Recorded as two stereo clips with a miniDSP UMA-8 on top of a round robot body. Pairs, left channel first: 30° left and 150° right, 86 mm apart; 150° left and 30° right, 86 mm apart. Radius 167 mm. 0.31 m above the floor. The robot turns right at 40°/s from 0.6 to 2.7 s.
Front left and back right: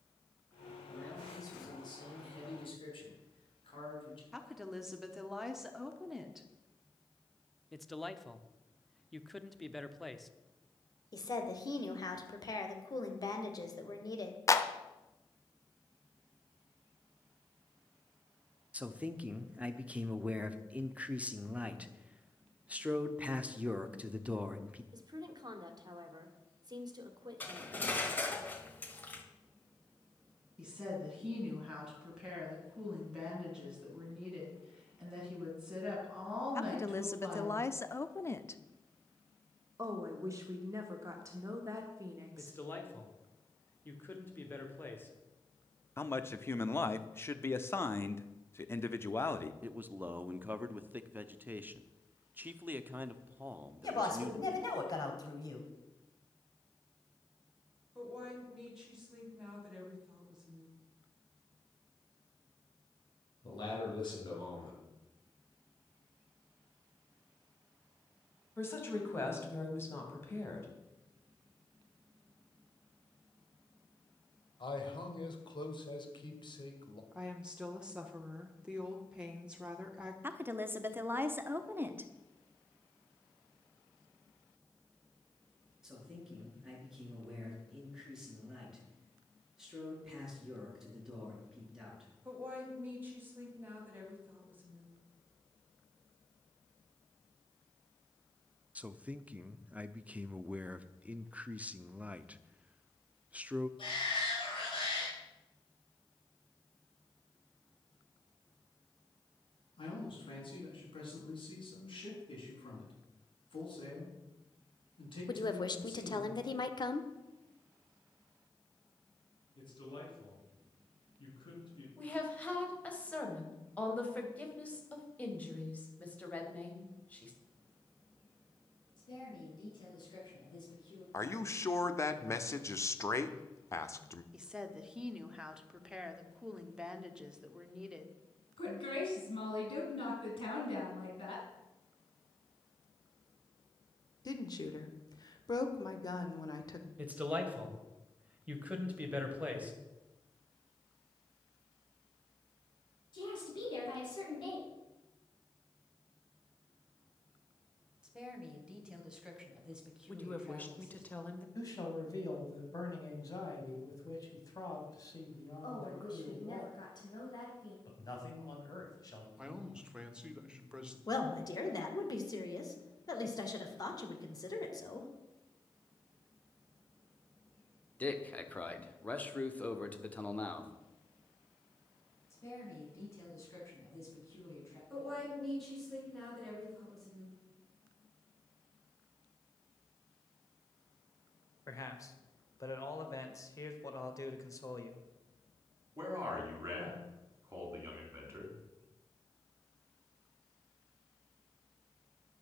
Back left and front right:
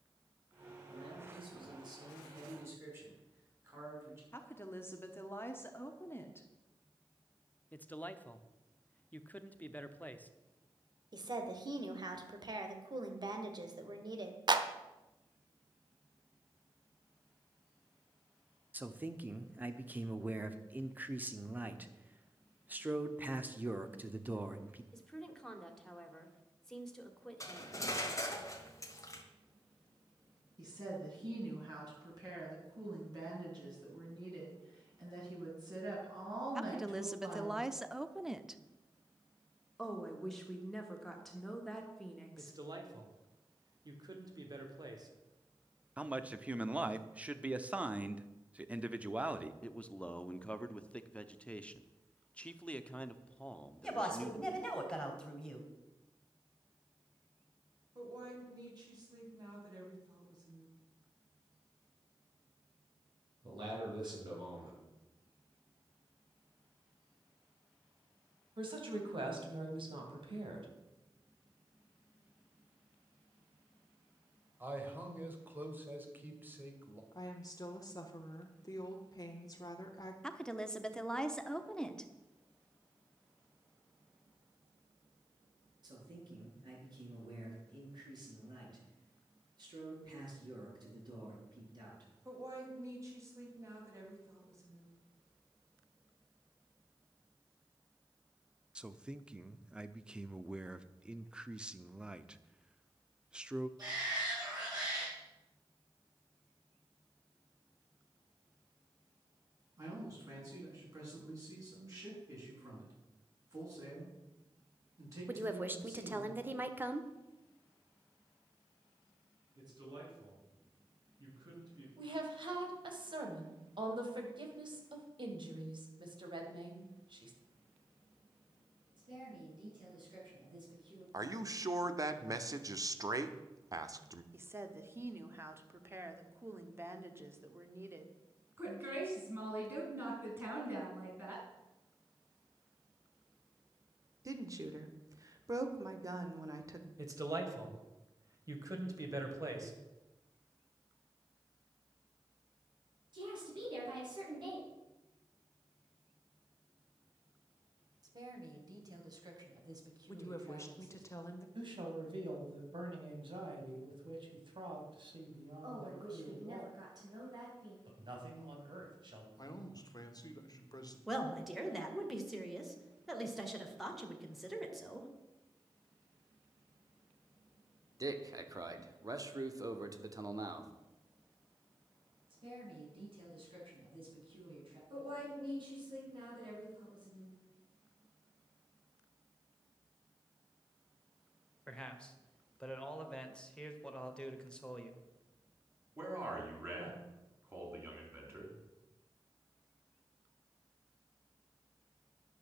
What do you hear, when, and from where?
0.9 s a man speaking: 45° right, 5.5 m; by 4.2 s 30° left, 5.5 m
4.3 s a woman speaking: 130° left, 1.4 m
7.7 s a man speaking: 115° left, 1.0 m
11.1 s a woman speaking: 5° right, 2.0 m
14.5 s a clap: 15° right, 1.1 m
18.7 s a man speaking: 85° right, 1.2 m
24.9 s a woman speaking: 130° right, 2.0 m
27.4 s cutlery clinking: 100° left, 1.7 m
30.6 s a woman speaking: 70° right, 4.5 m
36.5 s a woman speaking: 50° left, 0.9 m
39.8 s a woman speaking: 125° right, 1.8 m
42.4 s a man speaking: 25° right, 1.9 m
46.0 s a man speaking: 25° left, 0.9 m
49.6 s a man speaking: 160° right, 0.9 m
53.8 s a woman speaking: 70° left, 3 m
58.0 s a woman speaking: 65° right, 3.5 m
63.4 s a man speaking: straight ahead, 5.5 m
68.6 s a woman speaking: 30° right, 3 m
74.6 s a man speaking: 35° left, 2.5 m
77.1 s a woman speaking: 135° left, 1.3 m
80.2 s a woman speaking: 140° right, 1.2 m
85.8 s a man speaking: 65° right, 5.5 m
92.2 s a woman speaking: 85° right, 3.5 m
98.8 s a man speaking: 95° right, 0.9 m
103.8 s a shout: 15° left, 6 m
109.8 s a man speaking: 20° left, 6.5 m
115.3 s a woman speaking: 30° left, 1.3 m
119.5 s a man speaking: 5° left, 6 m
122.0 s a woman speaking: 40° right, 3 m
129.0 s a woman speaking: 5° right, 6 m
131.1 s a man speaking: 10° right, 1.2 m
134.3 s a woman speaking: 75° right, 1.5 m
138.6 s a woman speaking: 30° left, 6 m
144.2 s a woman speaking: 10° left, 1.5 m
147.0 s a man speaking: 80° right, 2.5 m
153.1 s a woman speaking: straight ahead, 7 m
158.0 s a woman speaking: 70° right, 2.5 m
160.1 s a woman speaking: 100° left, 1.9 m
161.6 s a man speaking: 15° right, 3 m
165.6 s a woman speaking: 5° left, 3.5 m
167.8 s a man speaking: 10° right, 3 m
169.4 s a man speaking: 135° left, 1.7 m
171.1 s a woman speaking: 60° left, 2 m
178.0 s a man speaking: 35° right, 1.5 m
182.3 s a woman speaking: 25° right, 5 m
184.9 s a woman speaking: 55° right, 6 m
191.7 s a man speaking: 70° left, 1.9 m
196.0 s a man speaking: 90° right, 3.5 m